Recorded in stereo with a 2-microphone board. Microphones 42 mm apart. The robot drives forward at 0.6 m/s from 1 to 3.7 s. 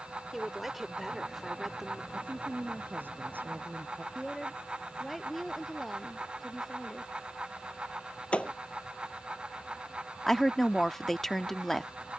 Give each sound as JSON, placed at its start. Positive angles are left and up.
{"t": 0.3, "sound": "a woman speaking", "side_deg": -5}
{"t": 2.1, "sound": "a woman speaking", "side_deg": -45}
{"t": 4.2, "sound": "a woman speaking", "side_deg": 0}
{"t": 8.3, "sound": "a thud", "side_deg": 30}
{"t": 10.3, "sound": "a woman speaking", "side_deg": 5}